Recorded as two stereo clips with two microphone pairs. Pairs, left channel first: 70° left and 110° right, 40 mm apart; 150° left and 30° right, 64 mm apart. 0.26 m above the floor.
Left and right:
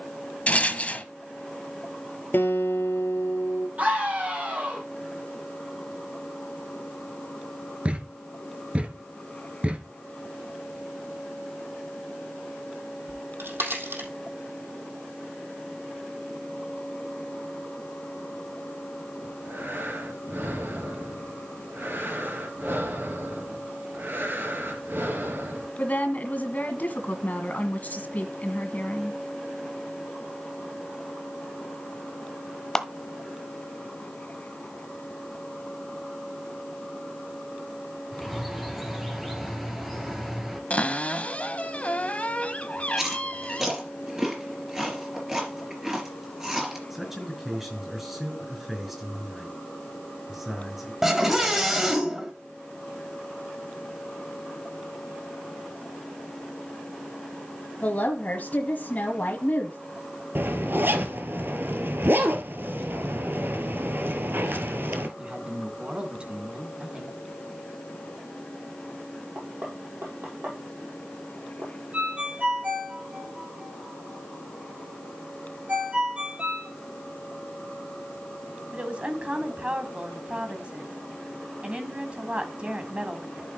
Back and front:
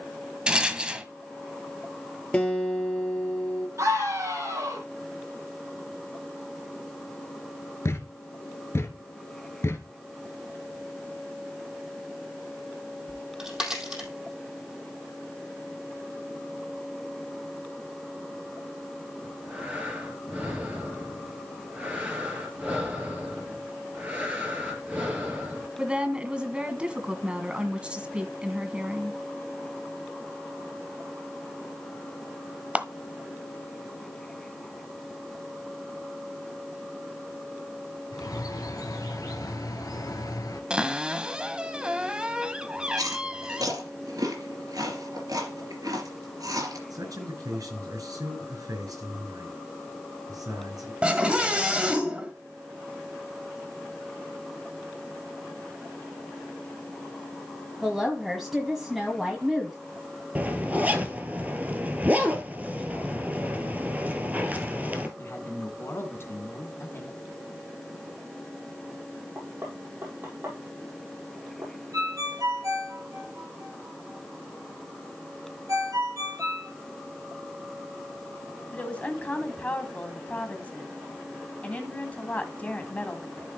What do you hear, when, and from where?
0.5 s a rattle: 40° left, 1.0 m
2.3 s a guitar: 80° left, 2.5 m
3.8 s a scream: 65° right, 8 m
7.8 s a thud: 165° right, 1.5 m
13.1 s a crack: 105° right, 3.5 m
19.2 s breathing: 90° right, 3 m
25.8 s a woman speaking: 40° left, 1.7 m
32.8 s a clap: 5° left, 0.8 m
38.1 s a bird: 165° left, 2 m
40.7 s a cupboard door: 40° left, 0.8 m
42.9 s chewing: 35° right, 3.5 m
46.9 s a man speaking: 30° right, 5 m
51.0 s a scream: 50° right, 1.6 m
57.8 s a woman speaking: 60° left, 1.5 m
60.4 s a zipper: 95° right, 1.7 m
65.2 s a man speaking: 165° right, 3 m
69.3 s knocking: 80° right, 6.5 m
71.9 s a ringtone: 55° right, 5 m
78.7 s a woman speaking: 155° right, 2 m